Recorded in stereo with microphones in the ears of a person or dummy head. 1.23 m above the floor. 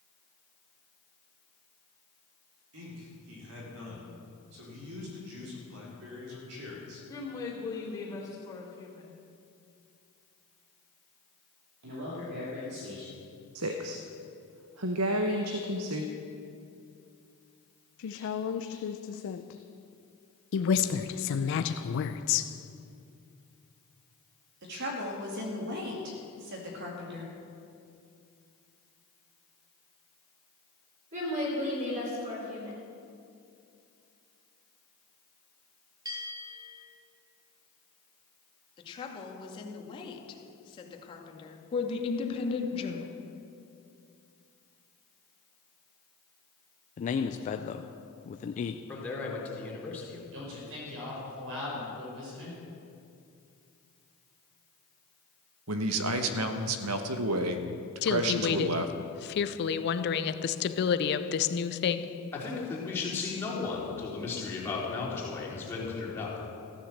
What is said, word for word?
Ink he had none, so he used the juice of blackberries or cherries. Grimwood, will you leave us for a few minutes? six. Hungarian chicken soup. She challenged his dissent. He whispered some magical words. The trouble was in the late, said the carpenter. Grimwood, will you leave us for a few minutes? The trouble was in the wait, said the carpenter. For the Independent Journal. The name is Bedlow, with an E. From there I went to the university. Don't you think you ought to pull out and go visiting? When these ice mountains melted away, Still he waited, fearfully wondering at the stability of this new thing. I think that we should see no one until the mystery about Mountjoy has been cleared up.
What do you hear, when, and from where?
2.7 s a man speaking: 75° right (ahead or behind), 4.5 m
7.1 s a woman speaking: 20° left (ahead or behind), 3 m
11.8 s a man speaking: 65° right (ahead or behind), 2.5 m
13.6 s a woman speaking: 85° right, 1.0 m
18.0 s a woman speaking: 70° left (ahead or behind), 0.7 m
20.5 s a woman speaking: 65° left (ahead or behind), 0.7 m
24.6 s a woman speaking: 60° right (ahead or behind), 2.5 m
31.1 s a woman speaking: 40° right (ahead or behind), 4 m
36.0 s a bell: 25° right (ahead or behind), 3 m
38.8 s a woman speaking: 30° left (ahead or behind), 2 m
41.7 s a woman speaking: 30° left (ahead or behind), 1.3 m
47.0 s a man speaking: 35° left (ahead or behind), 0.5 m
48.9 s a man speaking: 10° left (ahead or behind), 3 m
50.3 s a man speaking: 75° right (ahead or behind), 5.5 m
55.7 s a man speaking: 90° right, 1.2 m
58.0 s a woman speaking: 50° left (ahead or behind), 0.7 m
62.3 s a man speaking: 15° left (ahead or behind), 4 m